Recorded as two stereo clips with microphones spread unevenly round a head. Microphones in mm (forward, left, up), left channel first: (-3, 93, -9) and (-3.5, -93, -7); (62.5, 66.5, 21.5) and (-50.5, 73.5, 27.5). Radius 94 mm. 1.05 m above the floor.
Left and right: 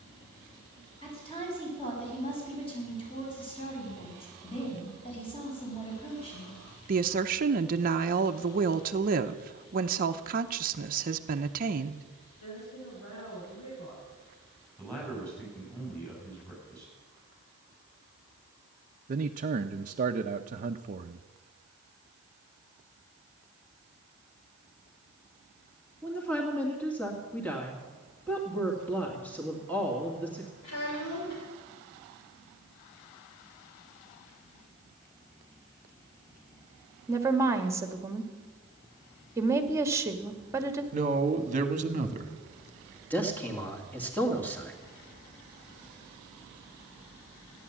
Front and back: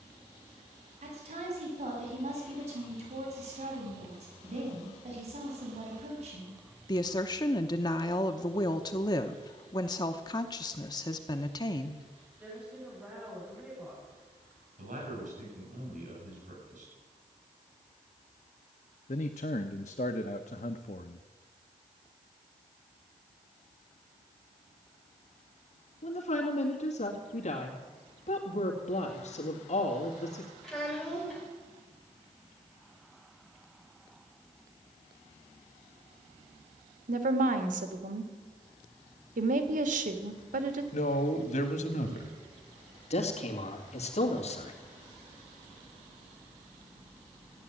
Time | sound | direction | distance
1.0 | a woman speaking | 155° left | 6.5 m
6.9 | a woman speaking | 55° right | 0.7 m
12.4 | a woman speaking | 95° left | 7 m
14.8 | a man speaking | 175° left | 8 m
19.1 | a man speaking | 40° right | 0.6 m
26.0 | a woman speaking | 10° left | 2 m
30.6 | a child speaking | 80° left | 3.5 m
37.1 | a woman speaking | 165° right | 1.5 m
40.9 | a man speaking | 35° right | 1.4 m
43.1 | a man speaking | 10° left | 2 m